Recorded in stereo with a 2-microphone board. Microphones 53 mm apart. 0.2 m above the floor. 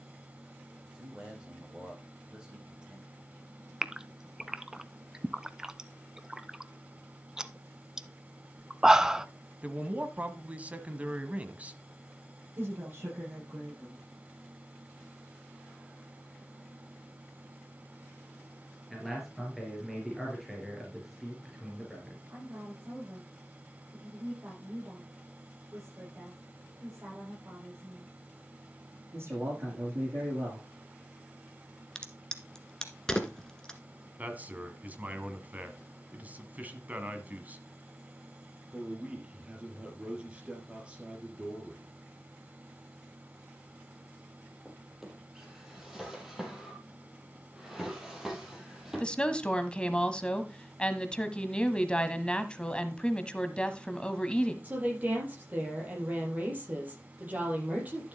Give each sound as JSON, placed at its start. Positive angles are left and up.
{"t": 0.8, "sound": "a man speaking", "side_deg": -15, "distance_m": 10.0}
{"t": 3.8, "sound": "a gasp", "side_deg": -10, "distance_m": 0.6}
{"t": 9.6, "sound": "a man speaking", "side_deg": -25, "distance_m": 1.1}
{"t": 12.6, "sound": "a woman speaking", "side_deg": -35, "distance_m": 7.5}
{"t": 18.9, "sound": "a man speaking", "side_deg": 0, "distance_m": 4.0}
{"t": 22.3, "sound": "a woman speaking", "side_deg": -40, "distance_m": 6.0}
{"t": 29.1, "sound": "a man speaking", "side_deg": -40, "distance_m": 9.0}
{"t": 31.9, "sound": "a crack", "side_deg": 15, "distance_m": 1.4}
{"t": 34.2, "sound": "a man speaking", "side_deg": -30, "distance_m": 1.7}
{"t": 38.7, "sound": "a man speaking", "side_deg": -20, "distance_m": 4.5}
{"t": 44.6, "sound": "a drawer", "side_deg": -5, "distance_m": 4.0}
{"t": 49.0, "sound": "a woman speaking", "side_deg": 20, "distance_m": 1.2}
{"t": 54.6, "sound": "a woman speaking", "side_deg": -30, "distance_m": 5.0}